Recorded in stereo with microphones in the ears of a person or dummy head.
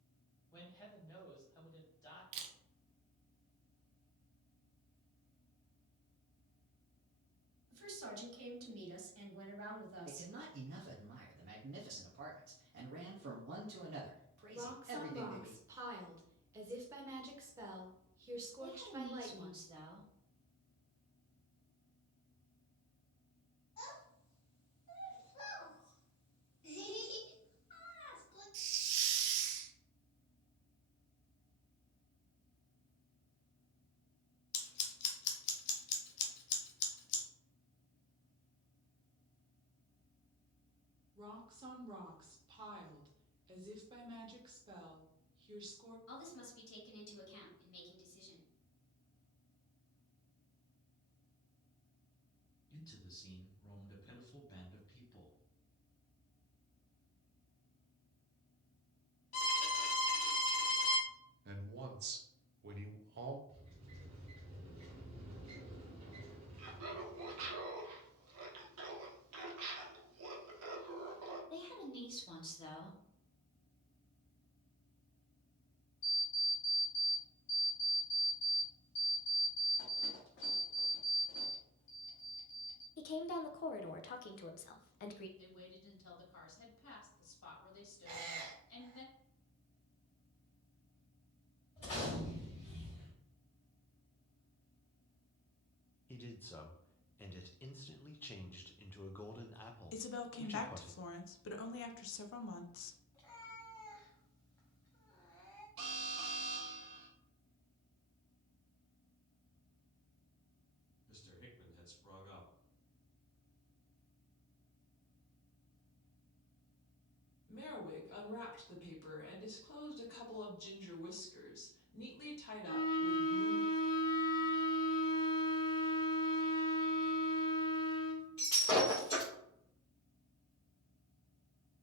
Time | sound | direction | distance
0.5 | a man speaking | 20° left (ahead or behind) | 1.7 m
2.3 | a camera shutter | 40° right (ahead or behind) | 0.6 m
7.7 | a woman speaking | 85° right | 1.6 m
10.1 | a man speaking | 50° right (ahead or behind) | 0.7 m
14.5 | a woman speaking | 15° right (ahead or behind) | 1.1 m
18.6 | a woman speaking | 25° right (ahead or behind) | 0.7 m
23.8 | a child speaking | 30° left (ahead or behind) | 2 m
28.5 | a hiss | 65° right (ahead or behind) | 0.7 m
34.5 | scissors | 60° left (ahead or behind) | 0.7 m
41.1 | a woman speaking | 25° right (ahead or behind) | 1.2 m
46.1 | a woman speaking | 85° left | 2 m
52.7 | a man speaking | 25° left (ahead or behind) | 1.1 m
59.3 | a violin | 30° left (ahead or behind) | 0.7 m
61.5 | a man speaking | 50° right (ahead or behind) | 0.7 m
63.5 | a sliding door | 30° right (ahead or behind) | 1.7 m
66.6 | laughter | 75° right (ahead or behind) | 1.3 m
71.5 | a woman speaking | 25° left (ahead or behind) | 1.2 m
76.0 | an alarm clock | 60° left (ahead or behind) | 1.5 m
83.0 | a woman speaking | 45° left (ahead or behind) | 0.5 m
85.4 | a woman speaking | 90° left | 2 m
88.0 | a squeak | 35° right (ahead or behind) | 1.3 m
91.8 | a gunshot | 25° left (ahead or behind) | 2.0 m
96.1 | a man speaking | 10° left (ahead or behind) | 0.5 m
99.9 | a woman speaking | 70° left (ahead or behind) | 0.6 m
103.1 | a cat meowing | 15° left (ahead or behind) | 1.0 m
105.8 | an alarm | 60° right (ahead or behind) | 1.2 m
111.1 | a man speaking | 35° left (ahead or behind) | 2 m
117.5 | a woman speaking | 55° left (ahead or behind) | 1.7 m
122.6 | a flute | 25° left (ahead or behind) | 0.9 m
128.4 | breaking glass | 10° left (ahead or behind) | 0.7 m